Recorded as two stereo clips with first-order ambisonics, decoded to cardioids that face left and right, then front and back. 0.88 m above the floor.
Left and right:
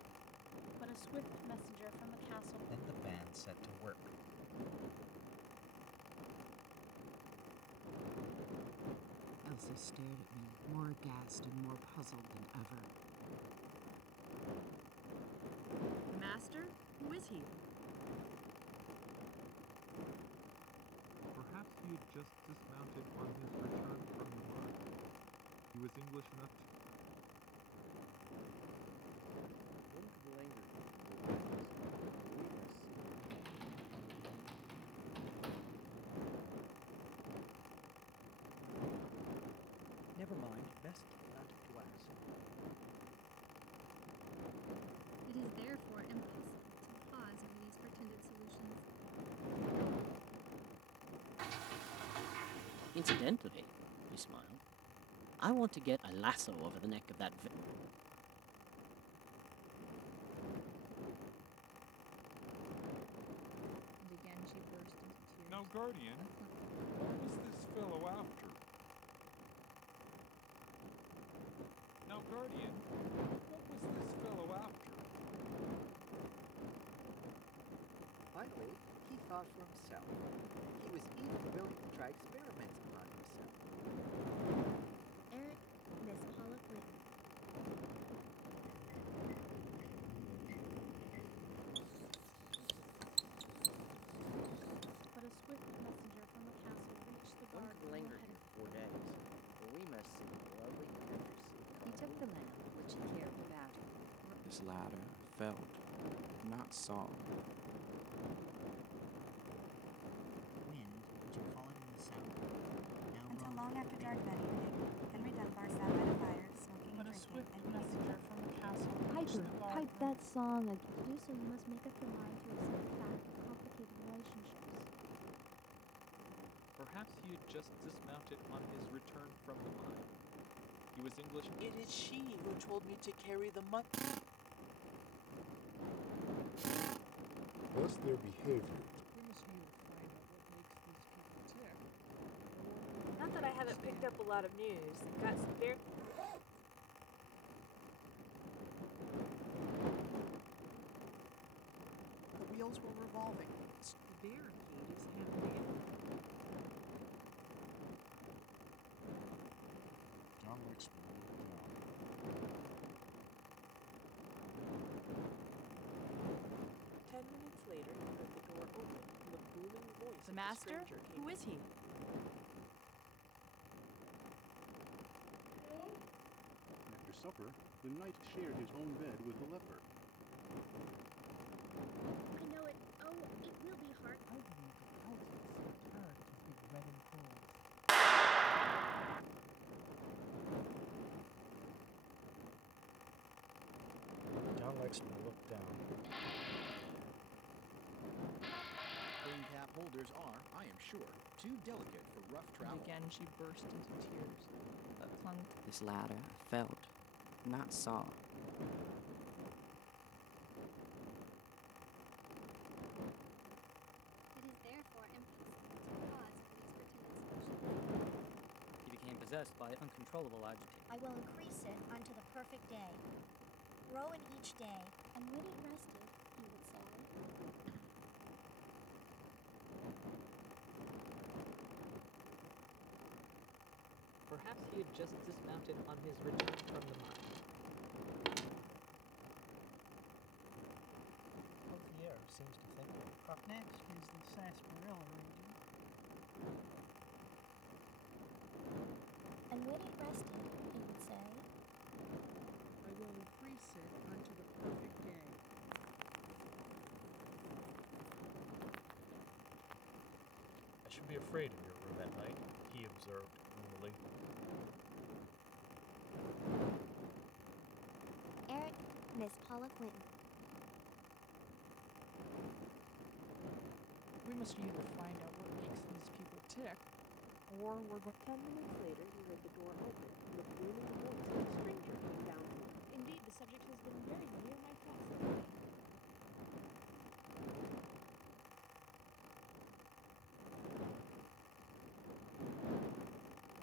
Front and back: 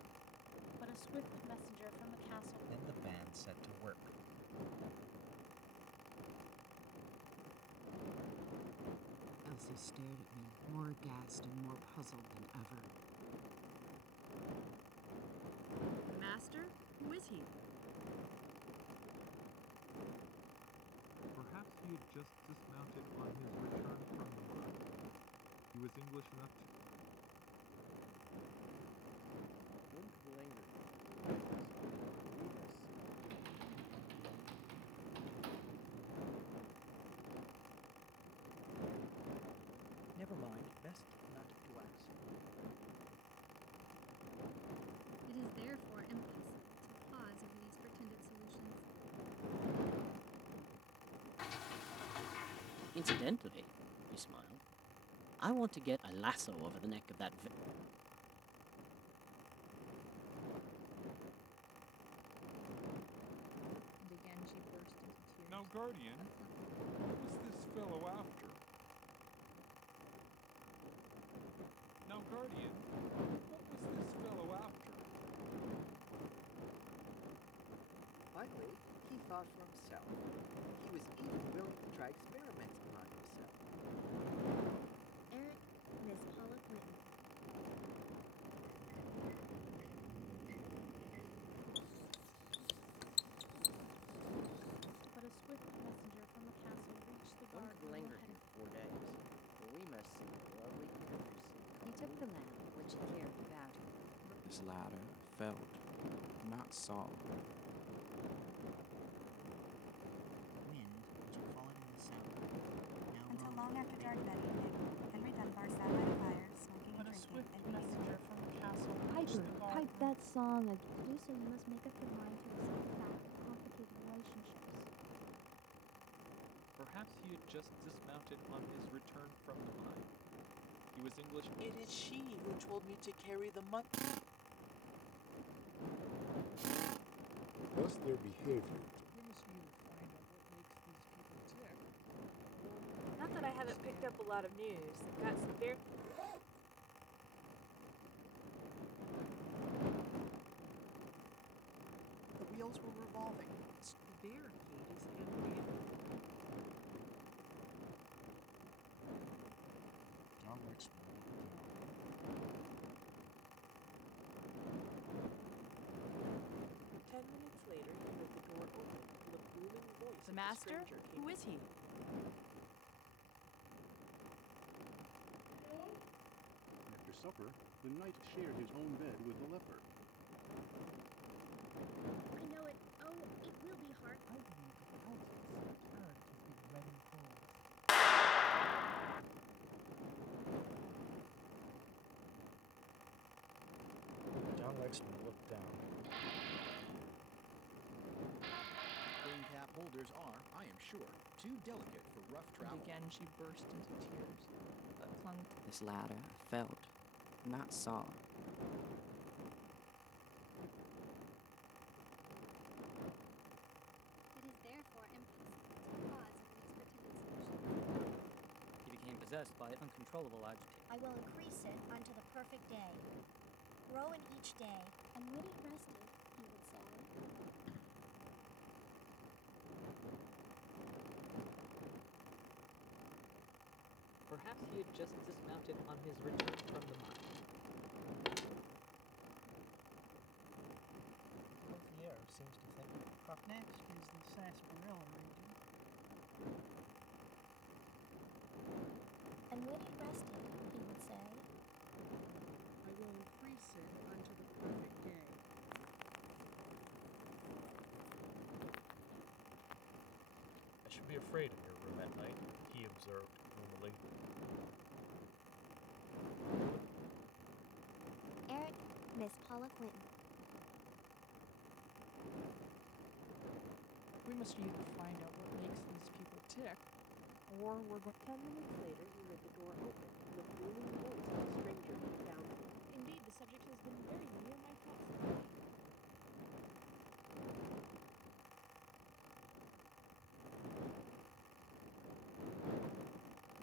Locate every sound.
0.8 s a woman speaking: 45° left
2.7 s a man speaking: 150° left
9.4 s a woman speaking: 115° right
16.1 s a woman speaking: 155° right
21.4 s a man speaking: 45° right
29.9 s a man speaking: 70° right
33.2 s typing on a keyboard: 175° right
40.1 s a man speaking: 70° left
45.3 s a woman speaking: 125° right
51.4 s a sliding door: 55° right
53.0 s a man speaking: 115° right
64.0 s a woman speaking: 45° right
65.5 s a man speaking: 115° left
72.1 s a man speaking: 135° left
78.3 s a man speaking: 40° right
85.3 s a woman speaking: 15° left
88.5 s a sliding door: 115° left
91.8 s a squeak: 35° right
95.2 s a woman speaking: 45° right
97.5 s a man speaking: 70° left
101.8 s a woman speaking: 70° right
104.4 s a man speaking: 60° right
110.5 s a man speaking: straight behind
113.3 s a woman speaking: 5° left
117.0 s a woman speaking: 160° right
119.1 s a woman speaking: 175° left
121.0 s a woman speaking: 160° right
126.8 s a man speaking: 150° left
131.6 s a man speaking: 65° left
133.9 s a drill: 150° right
137.7 s a man speaking: 50° left
139.1 s a woman speaking: 85° right
143.2 s a woman speaking: 110° left
145.8 s a zipper: 130° right
152.4 s a woman speaking: 110° left
154.1 s a woman speaking: 95° right
160.4 s a man speaking: 60° left
167.1 s a woman speaking: 155° right
170.3 s a woman speaking: 20° right
175.5 s a child speaking: 25° left
176.9 s a man speaking: 165° right
182.4 s a woman speaking: 115° right
184.3 s a woman speaking: 130° left
187.9 s a clap: 35° right
194.6 s a man speaking: 140° right
196.0 s dishes clattering: 170° left
199.2 s a man speaking: 115° right
202.6 s a woman speaking: 105° left
205.7 s a man speaking: 70° left
214.3 s a woman speaking: 95° right
218.9 s a man speaking: 125° left
220.9 s a woman speaking: 175° left
225.2 s a woman speaking: 65° right
227.7 s an explosion: 35° right
234.3 s a man speaking: 55° right
236.4 s a dropped coin: 75° right
241.7 s a man speaking: 80° left
243.5 s a man speaking: 140° left
249.5 s a woman speaking: 105° right
252.8 s a woman speaking: 170° right
255.7 s footsteps: 95° right; by 260.7 s straight ahead
260.9 s a man speaking: 15° left
268.5 s a woman speaking: 40° left
274.3 s a woman speaking: 5° right
278.2 s a woman speaking: 100° left
282.9 s a woman speaking: 125° left